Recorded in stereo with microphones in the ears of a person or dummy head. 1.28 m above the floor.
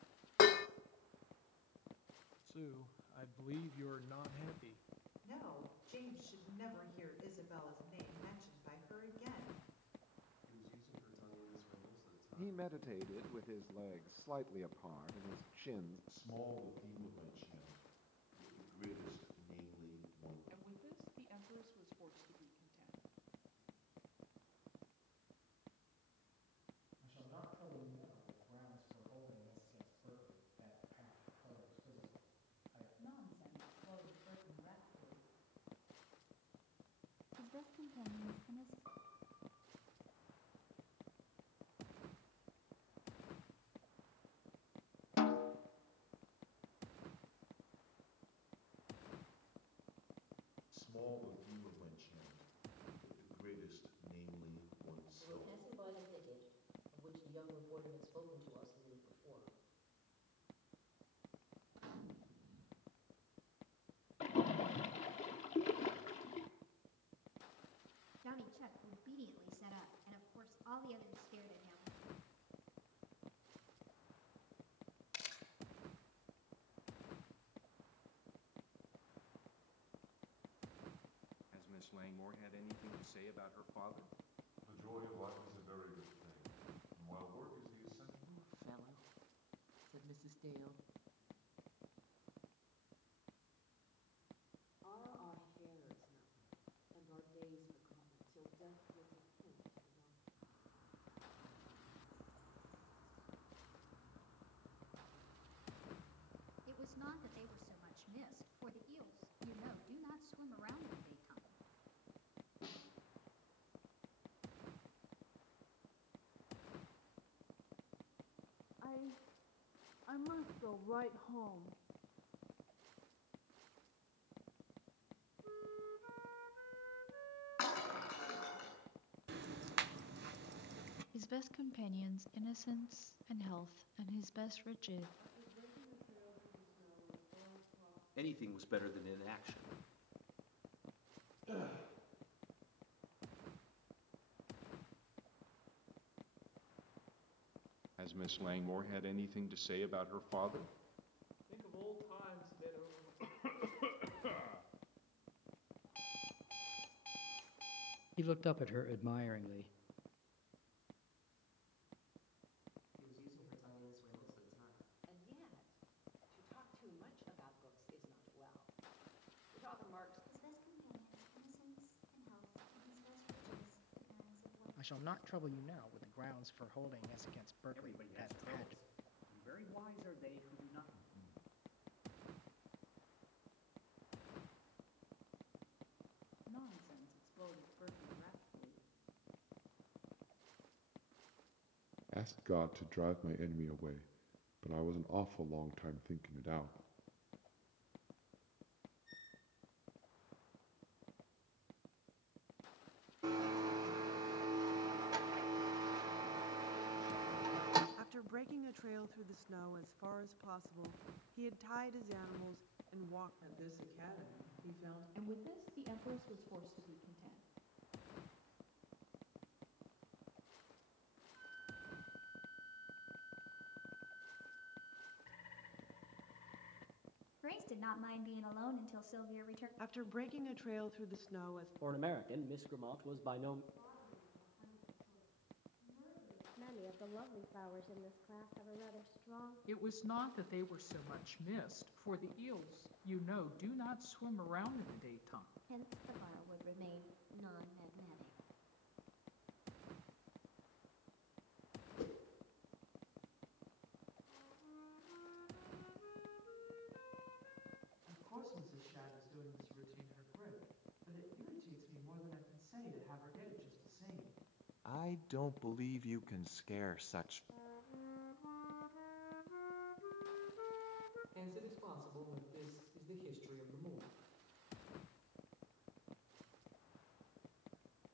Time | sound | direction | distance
0.4 | dishes clattering | 50° left (ahead or behind) | 0.6 m
2.5 | a man speaking | 30° left (ahead or behind) | 0.8 m
5.2 | a woman speaking | 45° left (ahead or behind) | 5.5 m
10.5 | a man speaking | 75° left (ahead or behind) | 6.5 m
12.4 | a man speaking | 10° right (ahead or behind) | 0.7 m
16.1 | a man speaking | 40° left (ahead or behind) | 6 m
20.5 | a woman speaking | 35° right (ahead or behind) | 2 m
27.0 | a man speaking | 25° right (ahead or behind) | 7.5 m
33.0 | a woman speaking | 30° left (ahead or behind) | 7 m
37.4 | a woman speaking | 10° right (ahead or behind) | 1.0 m
38.9 | a piano | 20° right (ahead or behind) | 7.5 m
45.2 | a snare drum | 80° left | 1.2 m
50.7 | a man speaking | 60° left (ahead or behind) | 4.5 m
55.2 | a woman speaking | 20° right (ahead or behind) | 5.5 m
61.7 | a gunshot | 75° right (ahead or behind) | 1.0 m
64.2 | a splash | 35° left (ahead or behind) | 1.1 m
68.2 | a woman speaking | 65° right (ahead or behind) | 2.5 m
75.1 | a camera shutter | 50° left (ahead or behind) | 1.9 m
81.5 | a man speaking | 55° left (ahead or behind) | 1.5 m
84.6 | a man speaking | 20° right (ahead or behind) | 7 m
88.3 | a woman speaking | 85° right | 1.2 m
94.8 | a woman speaking | 20° left (ahead or behind) | 3.5 m
100.4 | a bird | 80° left | 8.5 m
106.7 | a woman speaking | 85° right | 2 m
112.6 | a snare drum | 25° left (ahead or behind) | 3 m
118.8 | a woman speaking | 50° left (ahead or behind) | 0.7 m
125.4 | a flute | 80° right | 1.5 m
127.6 | breaking glass | 75° left (ahead or behind) | 9.5 m
129.3 | ticking | 45° right (ahead or behind) | 0.9 m
131.1 | a woman speaking | 45° left (ahead or behind) | 0.8 m
135.2 | a woman speaking | 40° right (ahead or behind) | 5.5 m
138.2 | a man speaking | 80° left | 1.6 m
141.5 | a gasp | 30° right (ahead or behind) | 9 m
148.0 | a man speaking | 25° right (ahead or behind) | 1.0 m
151.5 | a woman speaking | 30° left (ahead or behind) | 4 m
153.2 | a cough | 35° left (ahead or behind) | 1.2 m
155.9 | an alarm clock | 10° left (ahead or behind) | 0.9 m
158.2 | a man speaking | 35° left (ahead or behind) | 0.7 m
163.0 | a man speaking | 75° left (ahead or behind) | 9.5 m
165.1 | a woman speaking | 5° left (ahead or behind) | 4.5 m
170.3 | a woman speaking | 65° left (ahead or behind) | 4.5 m
174.8 | a man speaking | 55° left (ahead or behind) | 0.5 m
177.8 | a man speaking | 50° left (ahead or behind) | 2.5 m
180.9 | breathing | 85° left | 1.5 m
186.5 | a woman speaking | 50° left (ahead or behind) | 2.5 m
192.1 | a man speaking | 30° right (ahead or behind) | 0.5 m
199.1 | a squeak | centre (ahead or behind) | 3.5 m
203.2 | a blender | 20° right (ahead or behind) | 0.7 m
208.0 | a woman speaking | 65° right (ahead or behind) | 0.5 m
213.4 | a woman speaking | 70° right (ahead or behind) | 4 m
215.2 | a woman speaking | 35° right (ahead or behind) | 1.8 m
221.3 | a flute | 80° right | 5 m
225.3 | a bird | 35° left (ahead or behind) | 2.5 m
227.4 | a woman speaking | 55° left (ahead or behind) | 1.9 m
229.8 | a woman speaking | 5° left (ahead or behind) | 1.5 m
231.8 | a man speaking | 20° right (ahead or behind) | 1.0 m
233.7 | a woman speaking | 90° left | 8.5 m
236.6 | a woman speaking | 5° left (ahead or behind) | 1.5 m
239.7 | a woman speaking | 65° left (ahead or behind) | 1.5 m
245.7 | a woman speaking | 80° right | 2 m
252.0 | a whoosh | 75° left (ahead or behind) | 2 m
254.3 | a flute | 30° left (ahead or behind) | 1.9 m
258.1 | a woman speaking | 10° right (ahead or behind) | 9.5 m
264.9 | a man speaking | 30° left (ahead or behind) | 0.5 m
267.5 | a flute | 50° left (ahead or behind) | 1.0 m
271.4 | a man speaking | 25° right (ahead or behind) | 4.5 m